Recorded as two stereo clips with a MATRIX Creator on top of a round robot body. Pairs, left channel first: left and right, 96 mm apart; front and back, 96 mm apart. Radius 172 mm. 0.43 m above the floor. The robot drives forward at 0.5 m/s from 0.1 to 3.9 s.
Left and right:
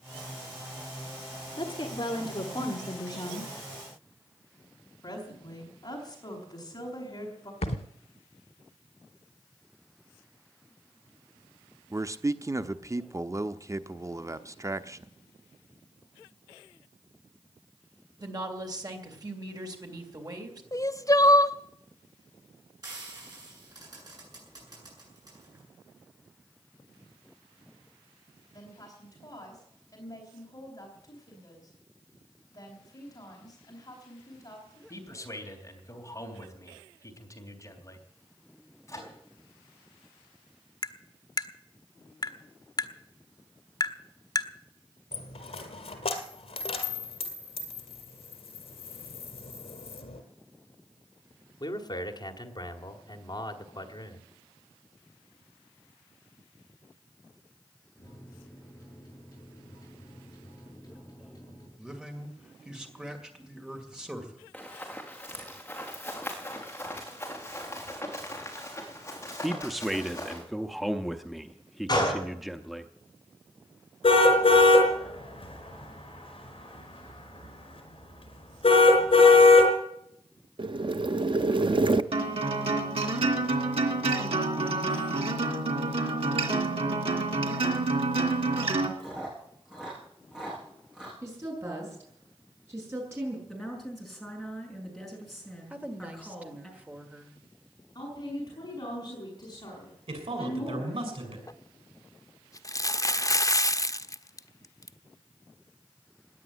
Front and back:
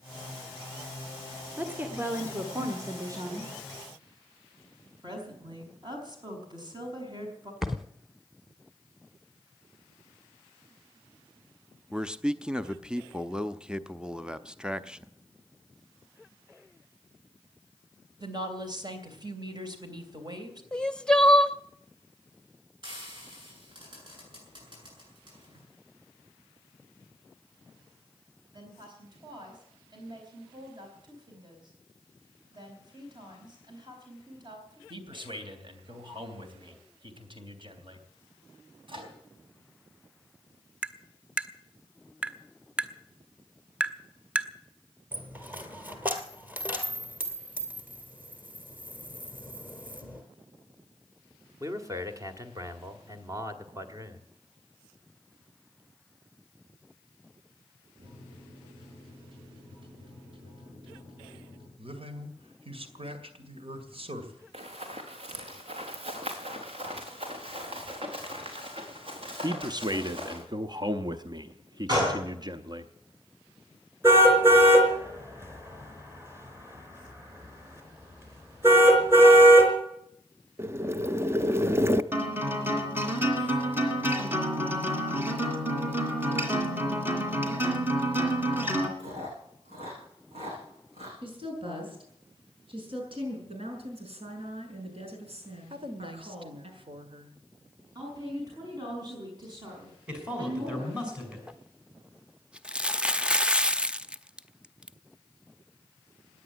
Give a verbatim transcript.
Let's get well into a corner, said Lucian. Presently, up spoke the silver-haired fox. We're speaking of a people little capable of abstraction. The Nautilus sank a few meters beneath the waves. Please don't! Then pat him twice and make him hold up two fingers. Then three times and have him put up two. Be persuaded and go home with me, he continued gently. We refer to Captain Bramble and Maud the Quadroon. Living, he scratched the earth's surface. Be persuaded and go home with me, he continued gently. She's still tingled. The mountains of Sinai and the desert of Sin are nice dinner for her. I'll pay you twenty dollars a week to Charlotte. It followed that there must have been.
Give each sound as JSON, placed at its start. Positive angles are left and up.
{"t": 1.6, "sound": "a woman speaking", "azimuth_deg": 110, "distance_m": 2.0}
{"t": 5.0, "sound": "a woman speaking", "azimuth_deg": 140, "distance_m": 5.5}
{"t": 7.6, "sound": "a thud", "azimuth_deg": 95, "distance_m": 0.9}
{"t": 11.9, "sound": "a man speaking", "azimuth_deg": -105, "distance_m": 1.0}
{"t": 18.2, "sound": "a woman speaking", "azimuth_deg": -140, "distance_m": 3.0}
{"t": 20.7, "sound": "crying", "azimuth_deg": 75, "distance_m": 1.1}
{"t": 22.8, "sound": "frying", "azimuth_deg": -140, "distance_m": 8.0}
{"t": 28.5, "sound": "a woman speaking", "azimuth_deg": 140, "distance_m": 4.5}
{"t": 34.9, "sound": "a man speaking", "azimuth_deg": 150, "distance_m": 3.0}
{"t": 38.9, "sound": "a microwave", "azimuth_deg": 150, "distance_m": 5.0}
{"t": 40.8, "sound": "tapping", "azimuth_deg": 110, "distance_m": 1.3}
{"t": 45.1, "sound": "a dropped coin", "azimuth_deg": 110, "distance_m": 1.8}
{"t": 51.6, "sound": "a man speaking", "azimuth_deg": 130, "distance_m": 2.0}
{"t": 58.0, "sound": "a microwave", "azimuth_deg": 145, "distance_m": 8.0}
{"t": 61.8, "sound": "a man speaking", "azimuth_deg": -170, "distance_m": 2.0}
{"t": 64.5, "sound": "running footsteps", "azimuth_deg": 170, "distance_m": 2.5}
{"t": 69.4, "sound": "a man speaking", "azimuth_deg": 180, "distance_m": 1.0}
{"t": 71.9, "sound": "a gunshot", "azimuth_deg": 135, "distance_m": 6.0}
{"t": 74.0, "sound": "a car horn", "azimuth_deg": 115, "distance_m": 4.0}
{"t": 80.6, "sound": "boiling", "azimuth_deg": -120, "distance_m": 0.7}
{"t": 82.1, "sound": "a guitar", "azimuth_deg": -110, "distance_m": 2.5}
{"t": 89.0, "sound": "chewing", "azimuth_deg": -175, "distance_m": 8.5}
{"t": 91.2, "sound": "a woman speaking", "azimuth_deg": -150, "distance_m": 6.5}
{"t": 93.5, "sound": "a woman speaking", "azimuth_deg": 180, "distance_m": 5.5}
{"t": 95.7, "sound": "a woman speaking", "azimuth_deg": -165, "distance_m": 2.0}
{"t": 98.0, "sound": "a woman speaking", "azimuth_deg": 135, "distance_m": 5.5}
{"t": 100.1, "sound": "a man speaking", "azimuth_deg": -100, "distance_m": 6.5}
{"t": 101.5, "sound": "crumpling", "azimuth_deg": 105, "distance_m": 1.0}